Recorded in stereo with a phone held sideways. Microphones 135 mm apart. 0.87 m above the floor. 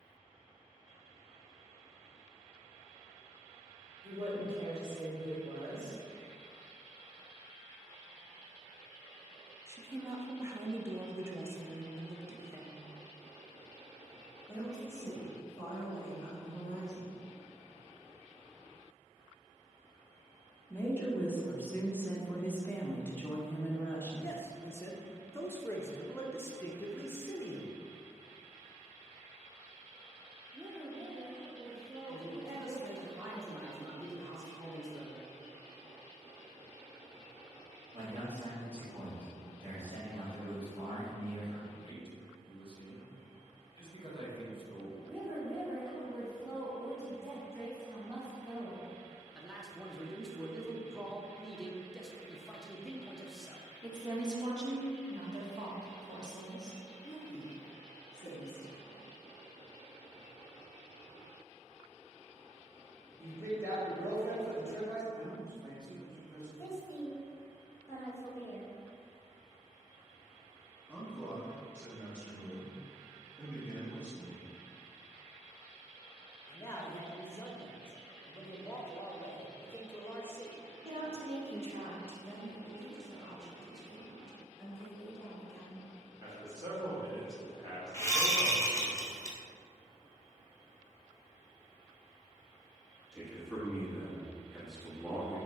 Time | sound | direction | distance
4.0 | a woman speaking | 45° right (ahead or behind) | 1.6 m
9.7 | a woman speaking | 20° right (ahead or behind) | 0.5 m
14.5 | a woman speaking | 25° left (ahead or behind) | 1.8 m
20.7 | a woman speaking | 15° left (ahead or behind) | 0.7 m
24.2 | a man speaking | 15° left (ahead or behind) | 0.5 m
30.5 | a woman speaking | 25° right (ahead or behind) | 0.7 m
32.1 | a man speaking | 25° right (ahead or behind) | 1.0 m
37.9 | a man speaking | 50° right (ahead or behind) | 1.8 m
41.8 | a man speaking | 40° left (ahead or behind) | 1.0 m
45.0 | a woman speaking | 5° right (ahead or behind) | 1.8 m
49.4 | a man speaking | centre (ahead or behind) | 0.5 m
53.8 | a woman speaking | 30° right (ahead or behind) | 0.9 m
57.0 | a woman speaking | 45° left (ahead or behind) | 2.0 m
63.2 | a woman speaking | 20° right (ahead or behind) | 1.8 m
65.1 | a man speaking | 35° right (ahead or behind) | 1.9 m
66.6 | a woman speaking | 20° left (ahead or behind) | 1.3 m
70.9 | a man speaking | 5° right (ahead or behind) | 1.7 m
76.5 | a man speaking | 15° left (ahead or behind) | 0.7 m
80.8 | a woman speaking | 50° right (ahead or behind) | 0.9 m
82.2 | a woman speaking | centre (ahead or behind) | 1.1 m
86.2 | a man speaking | 25° right (ahead or behind) | 1.5 m
87.9 | a whoosh | 20° left (ahead or behind) | 0.8 m
93.1 | a man speaking | centre (ahead or behind) | 1.0 m